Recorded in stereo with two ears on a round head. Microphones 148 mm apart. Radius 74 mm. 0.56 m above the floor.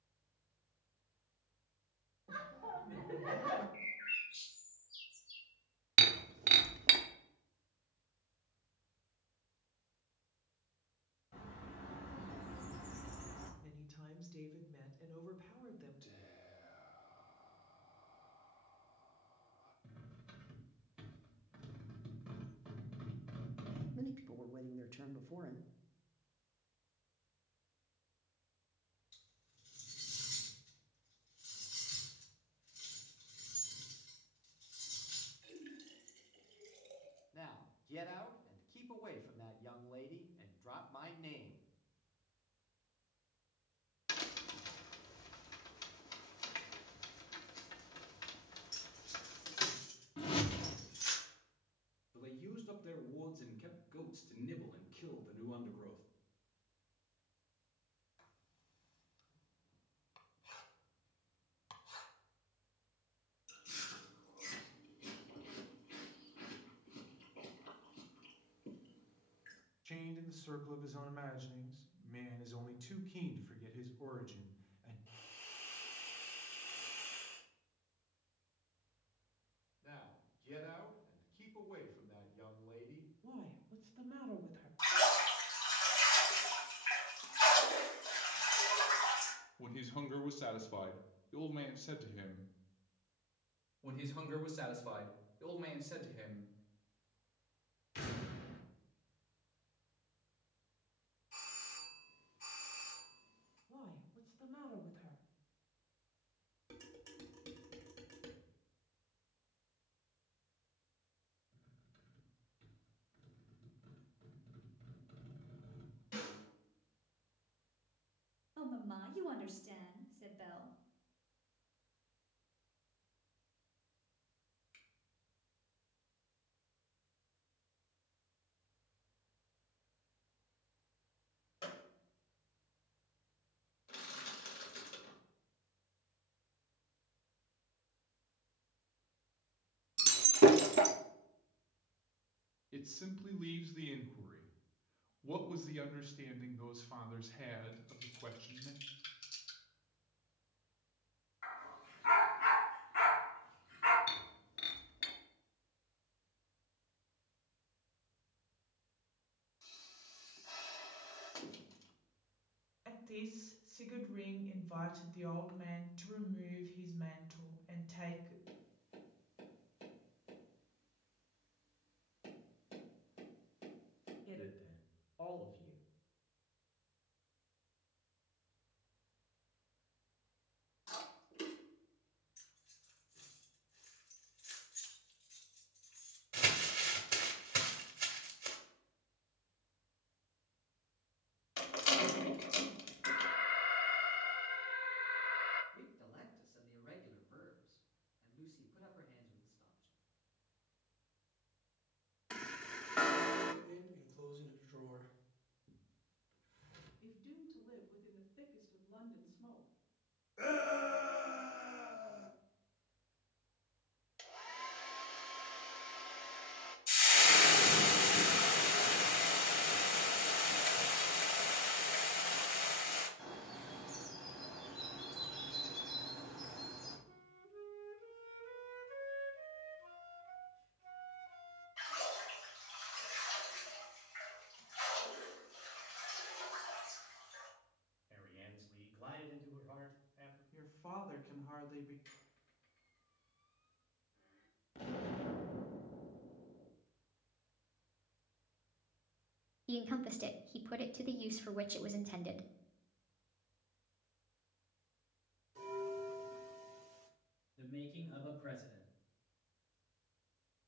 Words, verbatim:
Many times David met and overpowered them. Many people were waiting their turn before him. Now, get out and keep away from that young lady and drop my name. So they used up their woods and kept goats to nibble and kill the new undergrowth. Chained in the circle of his own imaginings, man is only too keen to forget his origin and... Now, get out and keep away from that young lady. Why? What's the matter with her? When his hunger was satisfied, the old man said to him... When his hunger was satisfied, the old man said to him... Why? What's the matter with her? Oh, Mamma, you understand, said Belle. It simply leaves the inquiry. What was the understanding those fathers had of the question meant? At this, Sigurd Ring invited the old man to remove his mantle and take... Get it then, all of you. Rictalectus and the irregular verbs. And Lucy put up her hands with astonishment. Opening and closing a drawer. If doomed to live within the thickest of London smoke. Mary Annesley glided into her heart after... Your father can hardly be... He encompassed it. He put it to the use for which it was intended. The making of a president.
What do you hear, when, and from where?
2.3 s laughter: 25° right (ahead or behind), 1.8 m; by 3.6 s centre (ahead or behind), 1.5 m
3.7 s a bird: 45° left (ahead or behind), 3 m
6.0 s breaking glass: 45° right (ahead or behind), 0.7 m
11.3 s a bird: 45° left (ahead or behind), 1.9 m
13.6 s a woman speaking: 5° right (ahead or behind), 1.6 m
16.0 s whispering: 30° left (ahead or behind), 1.4 m
19.8 s cutlery clinking: 5° right (ahead or behind), 1.5 m
23.9 s a man speaking: 15° right (ahead or behind), 0.7 m
29.1 s cutlery clinking: 50° left (ahead or behind), 3 m
35.4 s a splash: 65° right (ahead or behind), 1.8 m
37.3 s a man speaking: 20° left (ahead or behind), 1.0 m
44.1 s a crack: 20° left (ahead or behind), 0.6 m
48.7 s keys jangling: 20° left (ahead or behind), 2.5 m
50.2 s a whoosh: 30° left (ahead or behind), 0.7 m
52.1 s a man speaking: 55° left (ahead or behind), 1.1 m
58.2 s writing: 30° left (ahead or behind), 0.9 m
63.5 s chewing: 50° left (ahead or behind), 3 m
69.8 s a man speaking: centre (ahead or behind), 1.4 m
75.1 s a hiss: 15° left (ahead or behind), 0.8 m
79.8 s a man speaking: 25° left (ahead or behind), 2.5 m
83.2 s a woman speaking: 35° right (ahead or behind), 1.1 m
84.8 s a splash: 25° left (ahead or behind), 1.0 m
89.6 s a man speaking: 35° left (ahead or behind), 0.8 m
93.8 s a man speaking: centre (ahead or behind), 1.8 m
98.0 s an explosion: 65° left (ahead or behind), 1.5 m
101.3 s a doorbell: 50° left (ahead or behind), 2.5 m
103.7 s a woman speaking: 35° left (ahead or behind), 3 m
106.7 s dishes clattering: 20° right (ahead or behind), 1.4 m
111.5 s cutlery clinking: 40° right (ahead or behind), 1.7 m
116.1 s a snare drum: 55° left (ahead or behind), 3 m
118.6 s a woman speaking: 35° right (ahead or behind), 1.4 m
124.7 s a finger snap: 55° left (ahead or behind), 1.8 m
131.6 s a gunshot: 30° left (ahead or behind), 1.1 m
133.9 s crushing: 55° left (ahead or behind), 1.9 m
140.0 s breaking glass: 75° right (ahead or behind), 1.8 m
142.7 s a man speaking: 5° right (ahead or behind), 1.1 m
147.7 s a crack: 30° left (ahead or behind), 1.7 m
151.4 s a dog barking: 60° left (ahead or behind), 2.5 m
154.1 s breaking glass: 75° left (ahead or behind), 1.4 m
159.6 s a pop: 20° left (ahead or behind), 0.8 m
162.8 s a woman speaking: 5° right (ahead or behind), 2.5 m
168.5 s tapping: 35° left (ahead or behind), 3 m
174.3 s a woman speaking: 30° left (ahead or behind), 1.2 m
180.9 s chewing: 35° left (ahead or behind), 3 m
182.4 s keys jangling: 40° left (ahead or behind), 3.5 m
186.3 s crumpling: 55° right (ahead or behind), 1.8 m
191.6 s a rattle: 85° left, 1.2 m
193.0 s an alarm: 55° left (ahead or behind), 0.6 m
195.7 s a man speaking: 45° left (ahead or behind), 3.5 m
202.3 s a chime: 5° left (ahead or behind), 0.5 m
203.6 s a drawer: 65° right (ahead or behind), 1.2 m
207.0 s a woman speaking: 30° left (ahead or behind), 3.5 m
210.4 s a shout: 20° left (ahead or behind), 2 m
214.2 s a hair dryer: 5° left (ahead or behind), 0.7 m
216.9 s frying: 55° left (ahead or behind), 1.0 m
223.2 s a bird: centre (ahead or behind), 1.8 m
227.1 s a flute: 35° right (ahead or behind), 1.4 m
231.8 s a splash: 40° left (ahead or behind), 4 m
238.1 s a man speaking: 5° right (ahead or behind), 2.5 m
240.5 s a woman speaking: 15° left (ahead or behind), 1.8 m
242.1 s a squeak: 65° left (ahead or behind), 1.9 m
244.8 s an explosion: 35° left (ahead or behind), 0.8 m
249.7 s a woman speaking: 10° right (ahead or behind), 0.7 m
255.6 s a bell: 40° right (ahead or behind), 0.9 m
257.6 s a man speaking: 45° left (ahead or behind), 2.5 m